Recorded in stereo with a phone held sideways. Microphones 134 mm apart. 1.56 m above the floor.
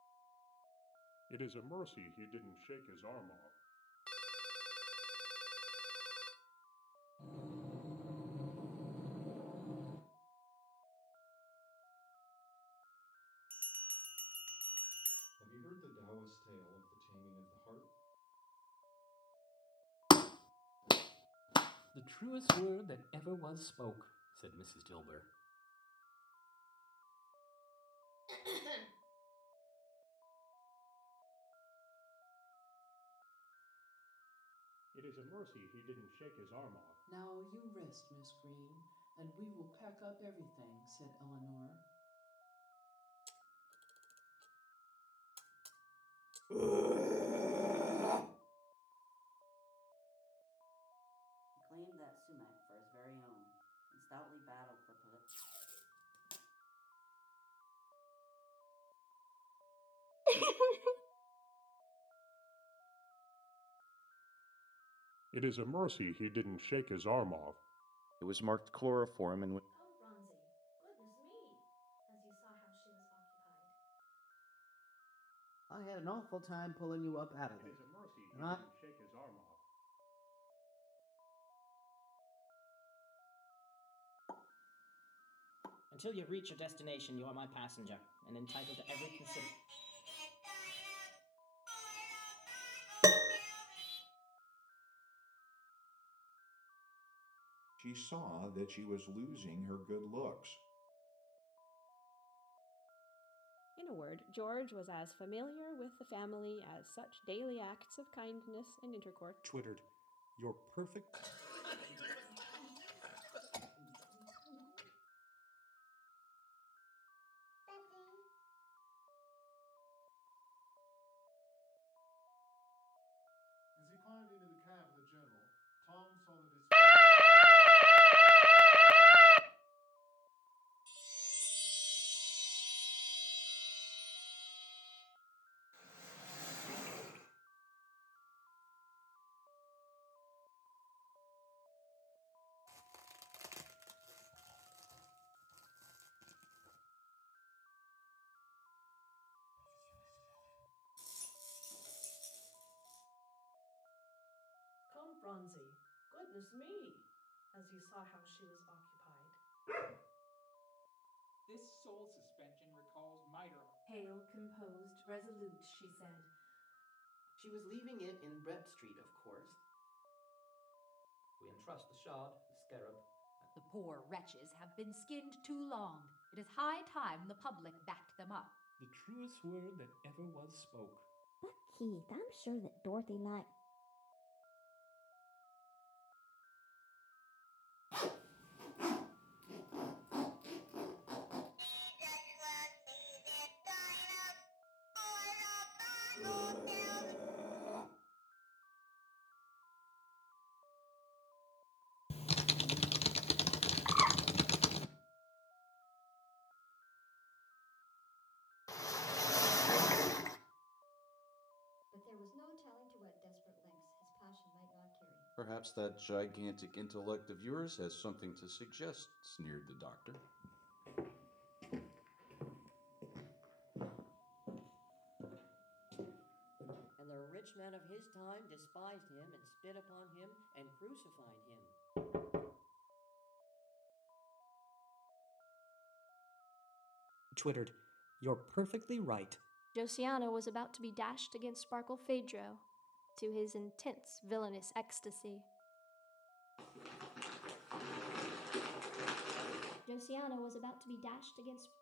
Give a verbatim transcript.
It is a mercy he didn't shake his arm off. Have you heard the Taoist tale of the taming of the heart? The truest word that ever was spoke, said Missus Dilber. It is a mercy he didn't shake his arm off. Now you rest, Miss Green, and we will pack up everything, said Eleanor. He claimed that sumac for his very own, and stoutly battled for political. It is a mercy he didn't shake his arm off. It was marked chloroform and... Oh, Bronzy, goodness me, as you saw how she was occupied. I had an awful time pulling you up out of it. It is a mercy he I... didn't shake his arm off. Until you reach your destination, you are my passenger, and entitled to every consider... She saw that she was losing her good looks. In a word, George was as familiar with the family as such daily acts of kindness and intercourse. Twittered, "You're perfect." As he climbed into the cab of the general, Tom saw that his... Come, Bronzy, goodness me, as he saw how she was occupied. This soul suspension recalls Miter. Pale, composed, resolute, she said. She was leaving it in Brett Street, of course. We entrust the shard, the scarab. The poor wretches have been skinned too long. It is high time the public backed them up. The truest word that ever was spoke. But Keith, I'm sure that Dorothy liked... But there was no telling to what desperate lengths his passion might not carry. Perhaps that gigantic intellect of yours has something to suggest, sneered the doctor. And the rich men of his time despised him and spit upon him and crucified him. Twittered, "You're perfectly right." Josiana was about to be dashed against Sparkle Phaedro, to his intense villainous ecstasy. Josiana was about to be dashed against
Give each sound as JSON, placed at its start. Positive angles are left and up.
{"t": 1.3, "sound": "a man speaking", "side_deg": 45, "distance_m": 0.6}
{"t": 4.1, "sound": "a ringtone", "side_deg": 10, "distance_m": 1.0}
{"t": 7.2, "sound": "breathing", "side_deg": -5, "distance_m": 7.0}
{"t": 13.5, "sound": "a bell", "side_deg": -15, "distance_m": 2.5}
{"t": 15.4, "sound": "a man speaking", "side_deg": 25, "distance_m": 7.5}
{"t": 20.1, "sound": "a clap", "side_deg": 35, "distance_m": 0.6}
{"t": 21.9, "sound": "a man speaking", "side_deg": 35, "distance_m": 1.6}
{"t": 28.3, "sound": "throat clearing", "side_deg": -30, "distance_m": 4.5}
{"t": 34.9, "sound": "a man speaking", "side_deg": -55, "distance_m": 1.9}
{"t": 37.1, "sound": "a woman speaking", "side_deg": -30, "distance_m": 4.0}
{"t": 43.3, "sound": "a camera shutter", "side_deg": -50, "distance_m": 1.0}
{"t": 46.5, "sound": "a scream", "side_deg": -20, "distance_m": 5.0}
{"t": 51.6, "sound": "a man speaking", "side_deg": -25, "distance_m": 4.5}
{"t": 55.3, "sound": "tape being pulled", "side_deg": 35, "distance_m": 1.6}
{"t": 60.3, "sound": "a giggle", "side_deg": -15, "distance_m": 0.6}
{"t": 65.3, "sound": "a man speaking", "side_deg": -45, "distance_m": 0.7}
{"t": 68.2, "sound": "a man speaking", "side_deg": -30, "distance_m": 0.5}
{"t": 69.7, "sound": "a woman speaking", "side_deg": 20, "distance_m": 7.0}
{"t": 75.7, "sound": "a man speaking", "side_deg": 30, "distance_m": 1.0}
{"t": 77.6, "sound": "a man speaking", "side_deg": -5, "distance_m": 2.5}
{"t": 84.3, "sound": "a pop", "side_deg": 30, "distance_m": 1.5}
{"t": 85.9, "sound": "a man speaking", "side_deg": 50, "distance_m": 1.7}
{"t": 88.5, "sound": "singing", "side_deg": -5, "distance_m": 7.5}
{"t": 93.0, "sound": "a piano", "side_deg": -25, "distance_m": 0.7}
{"t": 97.8, "sound": "a man speaking", "side_deg": -80, "distance_m": 1.9}
{"t": 103.8, "sound": "a woman speaking", "side_deg": 40, "distance_m": 0.8}
{"t": 109.4, "sound": "a man speaking", "side_deg": -80, "distance_m": 1.0}
{"t": 111.1, "sound": "a cough", "side_deg": 35, "distance_m": 3.0}
{"t": 117.7, "sound": "a child speaking", "side_deg": 0, "distance_m": 4.5}
{"t": 123.8, "sound": "a man speaking", "side_deg": 20, "distance_m": 9.0}
{"t": 126.7, "sound": "a scream", "side_deg": -5, "distance_m": 0.8}
{"t": 130.9, "sound": "a chime", "side_deg": -35, "distance_m": 5.0}
{"t": 135.7, "sound": "a whoosh", "side_deg": -20, "distance_m": 6.0}
{"t": 142.7, "sound": "a crack", "side_deg": -25, "distance_m": 1.4}
{"t": 149.6, "sound": "whispering", "side_deg": -75, "distance_m": 4.5}
{"t": 151.0, "sound": "a rattle", "side_deg": 30, "distance_m": 8.5}
{"t": 154.9, "sound": "a woman speaking", "side_deg": 15, "distance_m": 8.5}
{"t": 159.7, "sound": "a dog barking", "side_deg": 10, "distance_m": 5.0}
{"t": 161.5, "sound": "a woman speaking", "side_deg": 45, "distance_m": 3.5}
{"t": 163.9, "sound": "a woman speaking", "side_deg": -5, "distance_m": 9.5}
{"t": 167.4, "sound": "a man speaking", "side_deg": 5, "distance_m": 5.5}
{"t": 171.4, "sound": "a man speaking", "side_deg": -5, "distance_m": 5.0}
{"t": 173.6, "sound": "a woman speaking", "side_deg": 5, "distance_m": 1.8}
{"t": 178.8, "sound": "a man speaking", "side_deg": -80, "distance_m": 1.5}
{"t": 181.4, "sound": "a woman speaking", "side_deg": 50, "distance_m": 0.5}
{"t": 187.9, "sound": "a zipper", "side_deg": 10, "distance_m": 8.5}
{"t": 191.6, "sound": "singing", "side_deg": -25, "distance_m": 0.8}
{"t": 196.1, "sound": "a scream", "side_deg": 15, "distance_m": 9.0}
{"t": 202.1, "sound": "typing on a keyboard", "side_deg": 50, "distance_m": 0.8}
{"t": 203.8, "sound": "a bird", "side_deg": -5, "distance_m": 1.2}
{"t": 208.7, "sound": "a whoosh", "side_deg": 25, "distance_m": 1.1}
{"t": 211.9, "sound": "a woman speaking", "side_deg": 30, "distance_m": 5.5}
{"t": 215.4, "sound": "a man speaking", "side_deg": 30, "distance_m": 1.3}
{"t": 220.1, "sound": "footsteps", "side_deg": 25, "distance_m": 2.0}
{"t": 227.0, "sound": "a man speaking", "side_deg": 65, "distance_m": 2.5}
{"t": 232.0, "sound": "knocking", "side_deg": -65, "distance_m": 1.5}
{"t": 237.3, "sound": "a man speaking", "side_deg": -55, "distance_m": 0.7}
{"t": 239.8, "sound": "a woman speaking", "side_deg": 5, "distance_m": 0.8}
{"t": 246.6, "sound": "a rattle", "side_deg": 0, "distance_m": 7.0}
{"t": 249.9, "sound": "a woman speaking", "side_deg": 55, "distance_m": 1.1}